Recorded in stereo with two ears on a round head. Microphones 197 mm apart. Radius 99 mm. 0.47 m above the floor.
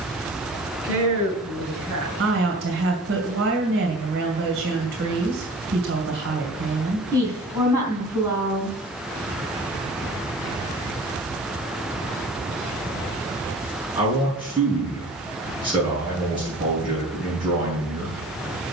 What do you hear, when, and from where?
0.8 s a woman speaking: 60° right (ahead or behind), 4 m
2.2 s a woman speaking: 65° right (ahead or behind), 2.5 m
7.1 s a woman speaking: 15° right (ahead or behind), 3 m
13.9 s a man speaking: 25° right (ahead or behind), 5.5 m